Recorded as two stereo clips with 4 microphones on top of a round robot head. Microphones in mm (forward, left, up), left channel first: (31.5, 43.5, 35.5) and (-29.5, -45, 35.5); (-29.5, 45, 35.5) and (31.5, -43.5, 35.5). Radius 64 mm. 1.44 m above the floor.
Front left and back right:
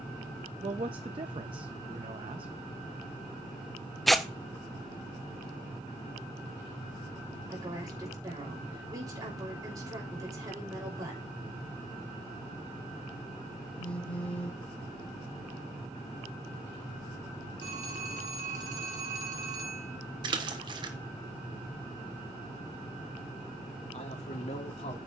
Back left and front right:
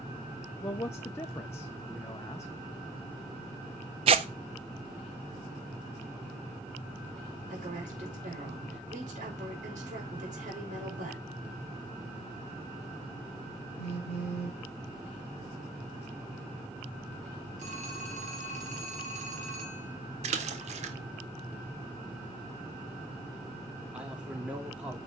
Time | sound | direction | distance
0.6 | a man speaking | 170° right | 0.8 m
4.1 | tearing paper | 35° right | 0.6 m
7.5 | a woman speaking | 65° right | 5.5 m
13.8 | a phone buzzing | 25° right | 4.5 m
17.6 | a phone ringing | 75° right | 6.5 m
20.2 | a splash | 75° right | 1.4 m
23.9 | a man speaking | 25° left | 3 m